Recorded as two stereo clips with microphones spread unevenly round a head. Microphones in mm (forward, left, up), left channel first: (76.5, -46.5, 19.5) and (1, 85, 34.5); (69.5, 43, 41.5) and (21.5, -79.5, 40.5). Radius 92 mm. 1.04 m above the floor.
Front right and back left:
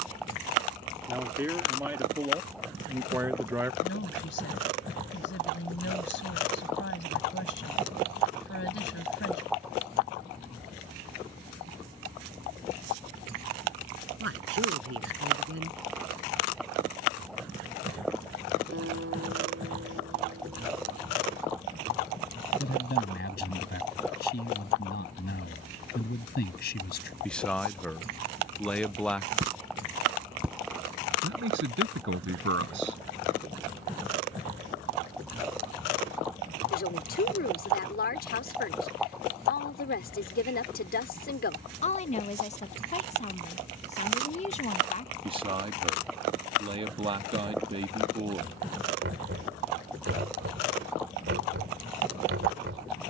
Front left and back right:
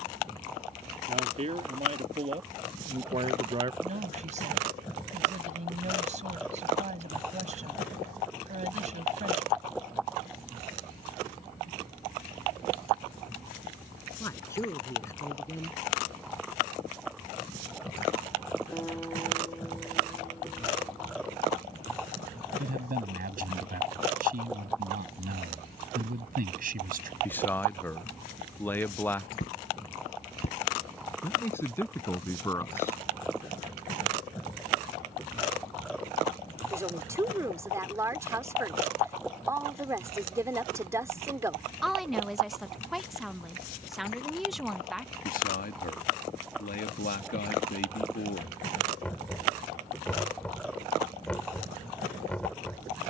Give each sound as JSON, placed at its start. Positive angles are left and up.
{"t": 1.1, "sound": "a man speaking", "azimuth_deg": -160}
{"t": 3.8, "sound": "a woman speaking", "azimuth_deg": -80}
{"t": 14.2, "sound": "a man speaking", "azimuth_deg": 145}
{"t": 18.7, "sound": "a guitar", "azimuth_deg": 150}
{"t": 22.6, "sound": "a man speaking", "azimuth_deg": -100}
{"t": 27.2, "sound": "a man speaking", "azimuth_deg": 5}
{"t": 29.4, "sound": "footsteps", "azimuth_deg": 90}
{"t": 31.2, "sound": "a man speaking", "azimuth_deg": 145}
{"t": 36.7, "sound": "a woman speaking", "azimuth_deg": -45}
{"t": 41.8, "sound": "a woman speaking", "azimuth_deg": -25}
{"t": 45.2, "sound": "a man speaking", "azimuth_deg": 65}
{"t": 49.0, "sound": "knocking", "azimuth_deg": 150}